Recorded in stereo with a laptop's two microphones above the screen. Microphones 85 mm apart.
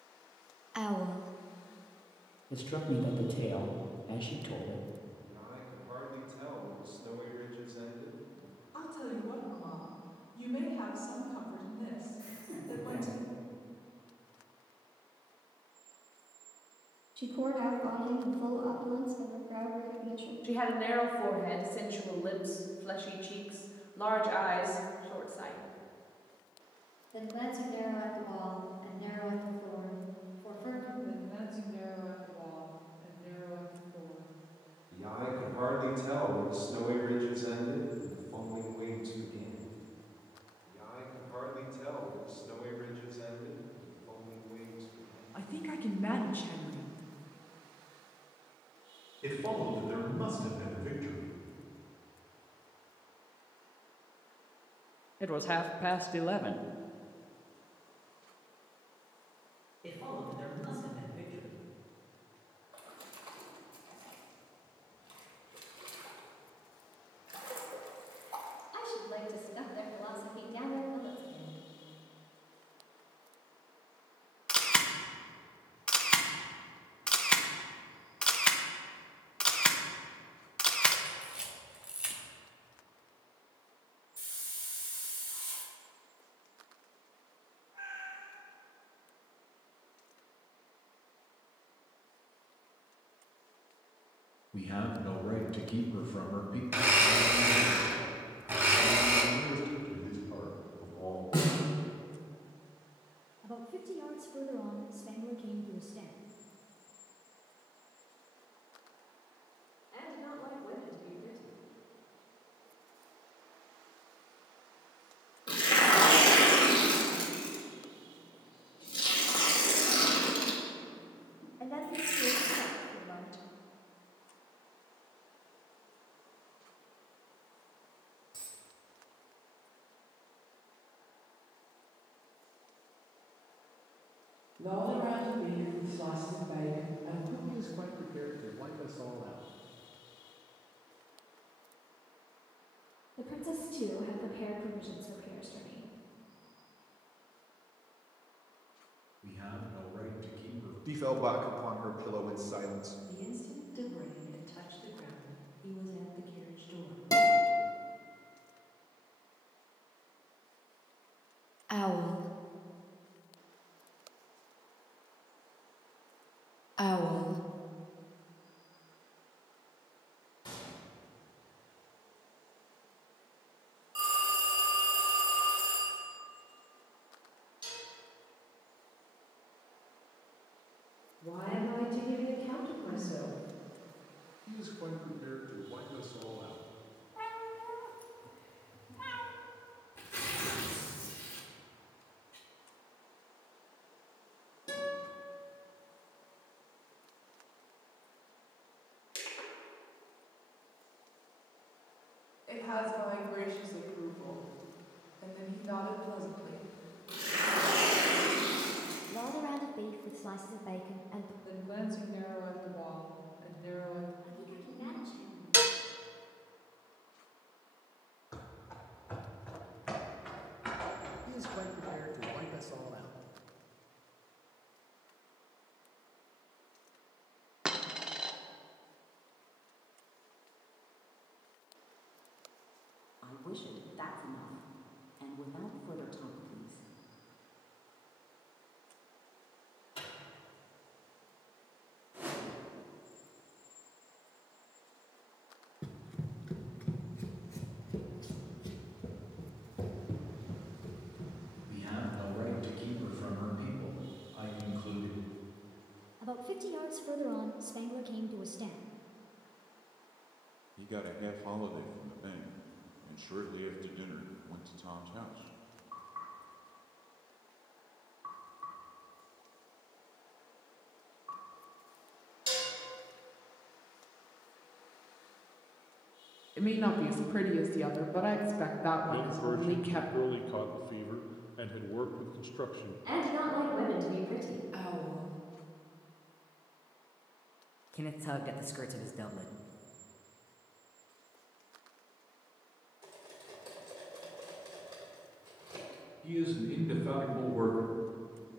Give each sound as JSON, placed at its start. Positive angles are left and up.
{"t": 0.7, "sound": "a woman speaking", "side_deg": -5, "distance_m": 0.8}
{"t": 2.5, "sound": "a man speaking", "side_deg": 65, "distance_m": 1.5}
{"t": 5.2, "sound": "a man speaking", "side_deg": -60, "distance_m": 1.7}
{"t": 8.7, "sound": "a woman speaking", "side_deg": 80, "distance_m": 3.5}
{"t": 12.2, "sound": "laughter", "side_deg": -70, "distance_m": 3.5}
{"t": 17.2, "sound": "a woman speaking", "side_deg": -60, "distance_m": 1.7}
{"t": 20.4, "sound": "a woman speaking", "side_deg": 20, "distance_m": 1.9}
{"t": 27.1, "sound": "a woman speaking", "side_deg": 70, "distance_m": 2.5}
{"t": 31.0, "sound": "a woman speaking", "side_deg": -5, "distance_m": 1.7}
{"t": 34.9, "sound": "a man speaking", "side_deg": -65, "distance_m": 2.5}
{"t": 40.7, "sound": "a man speaking", "side_deg": 10, "distance_m": 3.5}
{"t": 45.3, "sound": "a woman speaking", "side_deg": 20, "distance_m": 1.4}
{"t": 49.2, "sound": "a man speaking", "side_deg": -30, "distance_m": 4.0}
{"t": 55.2, "sound": "a man speaking", "side_deg": 20, "distance_m": 0.7}
{"t": 59.8, "sound": "a man speaking", "side_deg": -5, "distance_m": 3.5}
{"t": 62.7, "sound": "a splash", "side_deg": -65, "distance_m": 1.4}
{"t": 68.7, "sound": "a woman speaking", "side_deg": 70, "distance_m": 2.0}
{"t": 74.5, "sound": "a camera shutter", "side_deg": 10, "distance_m": 0.5}
{"t": 81.0, "sound": "a camera shutter", "side_deg": -10, "distance_m": 1.9}
{"t": 84.2, "sound": "a hiss", "side_deg": 50, "distance_m": 1.7}
{"t": 87.7, "sound": "a cat meowing", "side_deg": -55, "distance_m": 4.0}
{"t": 94.5, "sound": "a man speaking", "side_deg": 70, "distance_m": 0.9}
{"t": 96.7, "sound": "a blender", "side_deg": -25, "distance_m": 1.4}
{"t": 99.3, "sound": "a man speaking", "side_deg": 55, "distance_m": 2.0}
{"t": 101.3, "sound": "a snare drum", "side_deg": 55, "distance_m": 2.0}
{"t": 103.4, "sound": "a woman speaking", "side_deg": -20, "distance_m": 0.6}
{"t": 109.9, "sound": "a woman speaking", "side_deg": 55, "distance_m": 4.0}
{"t": 115.5, "sound": "tearing paper", "side_deg": 50, "distance_m": 1.3}
{"t": 121.6, "sound": "a woman speaking", "side_deg": 30, "distance_m": 1.8}
{"t": 128.3, "sound": "a dropped coin", "side_deg": 60, "distance_m": 2.5}
{"t": 134.6, "sound": "a woman speaking", "side_deg": -80, "distance_m": 2.0}
{"t": 137.5, "sound": "a man speaking", "side_deg": -40, "distance_m": 1.0}
{"t": 143.2, "sound": "a woman speaking", "side_deg": 75, "distance_m": 1.1}
{"t": 149.2, "sound": "a man speaking", "side_deg": -30, "distance_m": 3.0}
{"t": 150.9, "sound": "a man speaking", "side_deg": -40, "distance_m": 0.9}
{"t": 153.1, "sound": "a woman speaking", "side_deg": 30, "distance_m": 3.5}
{"t": 157.1, "sound": "a guitar", "side_deg": 45, "distance_m": 1.8}
{"t": 161.7, "sound": "a woman speaking", "side_deg": 10, "distance_m": 0.8}
{"t": 166.8, "sound": "a woman speaking", "side_deg": 50, "distance_m": 0.9}
{"t": 170.4, "sound": "a gunshot", "side_deg": 55, "distance_m": 2.5}
{"t": 173.9, "sound": "a phone ringing", "side_deg": -60, "distance_m": 4.0}
{"t": 177.6, "sound": "dishes clattering", "side_deg": -65, "distance_m": 3.5}
{"t": 181.2, "sound": "a woman speaking", "side_deg": 70, "distance_m": 2.5}
{"t": 184.5, "sound": "a man speaking", "side_deg": -55, "distance_m": 1.6}
{"t": 187.2, "sound": "a cat meowing", "side_deg": 20, "distance_m": 1.3}
{"t": 189.9, "sound": "tearing paper", "side_deg": 25, "distance_m": 1.1}
{"t": 194.7, "sound": "a guitar", "side_deg": 50, "distance_m": 2.5}
{"t": 199.2, "sound": "crushing", "side_deg": 60, "distance_m": 2.0}
{"t": 202.5, "sound": "a woman speaking", "side_deg": 45, "distance_m": 2.5}
{"t": 207.1, "sound": "tearing paper", "side_deg": -80, "distance_m": 3.5}
{"t": 209.1, "sound": "a woman speaking", "side_deg": 25, "distance_m": 0.5}
{"t": 211.4, "sound": "a woman speaking", "side_deg": 50, "distance_m": 1.8}
{"t": 214.2, "sound": "a woman speaking", "side_deg": 80, "distance_m": 3.5}
{"t": 215.5, "sound": "dishes clattering", "side_deg": -25, "distance_m": 0.6}
{"t": 218.3, "sound": "running footsteps", "side_deg": 40, "distance_m": 1.6}
{"t": 221.3, "sound": "a man speaking", "side_deg": -35, "distance_m": 0.7}
{"t": 227.7, "sound": "a dropped coin", "side_deg": -10, "distance_m": 0.7}
{"t": 233.2, "sound": "a woman speaking", "side_deg": 55, "distance_m": 1.2}
{"t": 239.9, "sound": "a microwave", "side_deg": 80, "distance_m": 1.9}
{"t": 242.1, "sound": "a whoosh", "side_deg": -25, "distance_m": 2.5}
{"t": 245.8, "sound": "running footsteps", "side_deg": -10, "distance_m": 1.0}
{"t": 251.7, "sound": "a man speaking", "side_deg": -85, "distance_m": 3.0}
{"t": 256.2, "sound": "a woman speaking", "side_deg": -50, "distance_m": 0.9}
{"t": 260.8, "sound": "a man speaking", "side_deg": -55, "distance_m": 0.7}
{"t": 265.9, "sound": "knocking", "side_deg": -50, "distance_m": 2.0}
{"t": 272.5, "sound": "dishes clattering", "side_deg": -70, "distance_m": 3.0}
{"t": 276.6, "sound": "a woman speaking", "side_deg": 25, "distance_m": 0.8}
{"t": 279.1, "sound": "a man speaking", "side_deg": 55, "distance_m": 0.7}
{"t": 283.1, "sound": "a woman speaking", "side_deg": -55, "distance_m": 2.5}
{"t": 284.7, "sound": "a woman speaking", "side_deg": -15, "distance_m": 1.3}
{"t": 287.9, "sound": "a man speaking", "side_deg": 20, "distance_m": 0.6}
{"t": 293.0, "sound": "cutlery clinking", "side_deg": -60, "distance_m": 1.9}
{"t": 296.2, "sound": "a man speaking", "side_deg": -20, "distance_m": 3.0}